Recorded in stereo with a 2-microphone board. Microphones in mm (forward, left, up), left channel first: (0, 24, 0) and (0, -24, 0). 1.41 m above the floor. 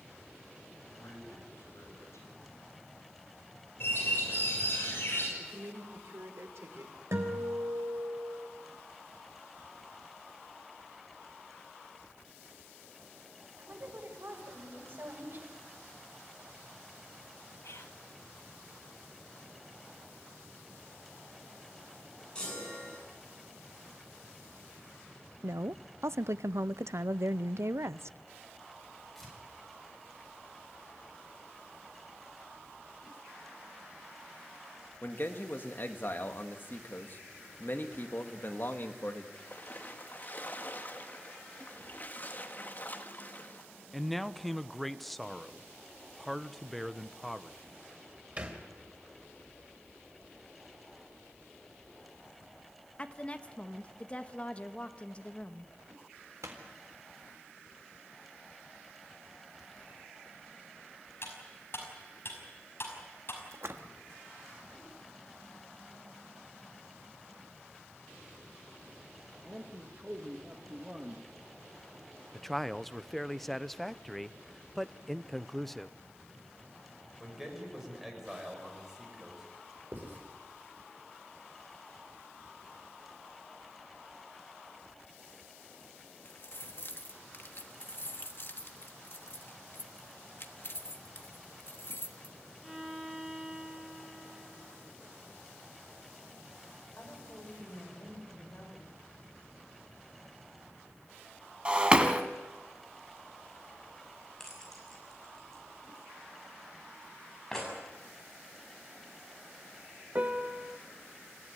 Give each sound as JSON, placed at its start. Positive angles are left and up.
{"t": 0.8, "sound": "a man speaking", "side_deg": 75, "distance_m": 8.5}
{"t": 3.8, "sound": "a bird", "side_deg": 50, "distance_m": 7.0}
{"t": 5.4, "sound": "a woman speaking", "side_deg": -70, "distance_m": 5.5}
{"t": 7.1, "sound": "a guitar", "side_deg": -80, "distance_m": 4.0}
{"t": 13.6, "sound": "a woman speaking", "side_deg": -60, "distance_m": 7.0}
{"t": 17.6, "sound": "whispering", "side_deg": 80, "distance_m": 1.6}
{"t": 22.4, "sound": "a chime", "side_deg": 15, "distance_m": 10.0}
{"t": 25.4, "sound": "a woman speaking", "side_deg": -70, "distance_m": 0.5}
{"t": 29.1, "sound": "tearing paper", "side_deg": 0, "distance_m": 7.0}
{"t": 35.0, "sound": "a man speaking", "side_deg": 45, "distance_m": 1.7}
{"t": 39.3, "sound": "a splash", "side_deg": 40, "distance_m": 1.7}
{"t": 43.9, "sound": "a man speaking", "side_deg": 0, "distance_m": 0.8}
{"t": 48.4, "sound": "a thud", "side_deg": -30, "distance_m": 3.0}
{"t": 53.0, "sound": "a woman speaking", "side_deg": 25, "distance_m": 1.3}
{"t": 56.4, "sound": "a pop", "side_deg": -85, "distance_m": 3.5}
{"t": 61.2, "sound": "cutlery clinking", "side_deg": 55, "distance_m": 5.5}
{"t": 63.5, "sound": "a splash", "side_deg": -70, "distance_m": 1.5}
{"t": 69.4, "sound": "a man speaking", "side_deg": -25, "distance_m": 1.8}
{"t": 72.3, "sound": "a man speaking", "side_deg": 5, "distance_m": 0.7}
{"t": 77.2, "sound": "a man speaking", "side_deg": -10, "distance_m": 6.0}
{"t": 79.9, "sound": "writing", "side_deg": -40, "distance_m": 5.5}
{"t": 86.2, "sound": "keys jangling", "side_deg": 50, "distance_m": 1.3}
{"t": 92.6, "sound": "a violin", "side_deg": 0, "distance_m": 3.0}
{"t": 97.0, "sound": "a woman speaking", "side_deg": 35, "distance_m": 7.5}
{"t": 101.7, "sound": "breaking glass", "side_deg": -25, "distance_m": 1.5}
{"t": 104.4, "sound": "keys jangling", "side_deg": 10, "distance_m": 7.5}
{"t": 110.2, "sound": "a piano", "side_deg": -35, "distance_m": 1.6}